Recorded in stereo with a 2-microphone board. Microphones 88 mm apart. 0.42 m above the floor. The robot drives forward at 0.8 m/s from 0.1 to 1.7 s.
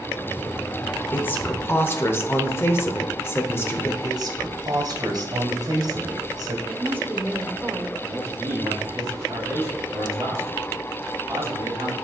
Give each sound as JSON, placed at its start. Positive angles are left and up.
{"t": 1.1, "sound": "a woman speaking", "side_deg": 25, "distance_m": 1.2}
{"t": 4.0, "sound": "a woman speaking", "side_deg": -50, "distance_m": 1.9}
{"t": 6.7, "sound": "a woman speaking", "side_deg": -25, "distance_m": 0.9}
{"t": 8.0, "sound": "a man speaking", "side_deg": -35, "distance_m": 2.0}